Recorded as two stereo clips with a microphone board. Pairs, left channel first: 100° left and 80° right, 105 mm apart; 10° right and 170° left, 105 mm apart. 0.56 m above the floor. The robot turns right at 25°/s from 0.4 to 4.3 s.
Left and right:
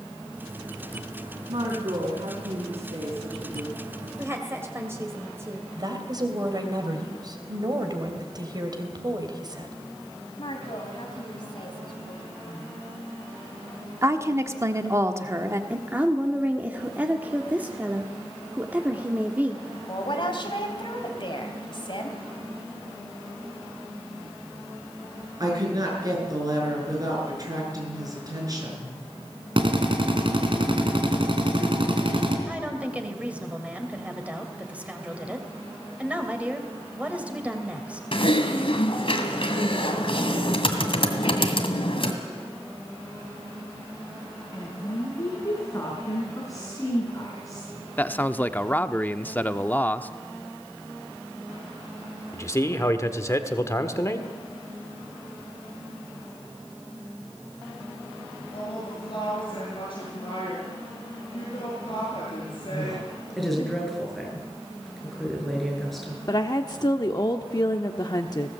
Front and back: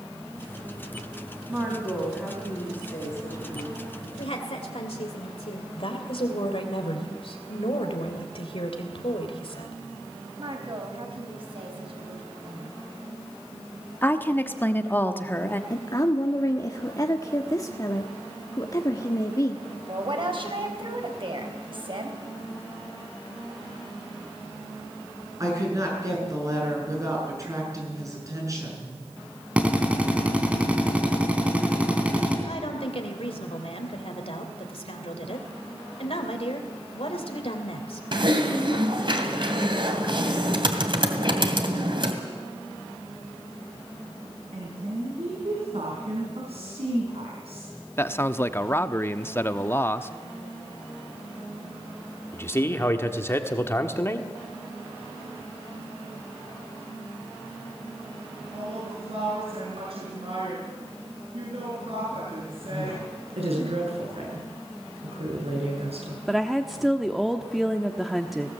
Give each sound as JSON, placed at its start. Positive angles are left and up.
{"t": 1.5, "sound": "a woman speaking", "azimuth_deg": -115, "distance_m": 5.0}
{"t": 4.2, "sound": "a woman speaking", "azimuth_deg": -15, "distance_m": 2.5}
{"t": 5.8, "sound": "a woman speaking", "azimuth_deg": -35, "distance_m": 3.0}
{"t": 10.4, "sound": "a woman speaking", "azimuth_deg": 140, "distance_m": 4.0}
{"t": 14.0, "sound": "a woman speaking", "azimuth_deg": -60, "distance_m": 1.3}
{"t": 15.7, "sound": "a woman speaking", "azimuth_deg": -20, "distance_m": 1.3}
{"t": 19.9, "sound": "a woman speaking", "azimuth_deg": 135, "distance_m": 4.0}
{"t": 25.4, "sound": "a woman speaking", "azimuth_deg": -130, "distance_m": 7.0}
{"t": 29.6, "sound": "a drill", "azimuth_deg": -110, "distance_m": 3.0}
{"t": 32.5, "sound": "a woman speaking", "azimuth_deg": -5, "distance_m": 3.0}
{"t": 38.1, "sound": "typing on a keyboard", "azimuth_deg": 130, "distance_m": 2.0}
{"t": 44.5, "sound": "a woman speaking", "azimuth_deg": 155, "distance_m": 4.5}
{"t": 48.0, "sound": "a man speaking", "azimuth_deg": 40, "distance_m": 0.7}
{"t": 52.3, "sound": "a man speaking", "azimuth_deg": 50, "distance_m": 1.5}
{"t": 58.5, "sound": "a woman speaking", "azimuth_deg": 140, "distance_m": 6.5}
{"t": 62.7, "sound": "a woman speaking", "azimuth_deg": -170, "distance_m": 7.0}
{"t": 66.3, "sound": "a woman speaking", "azimuth_deg": 80, "distance_m": 0.8}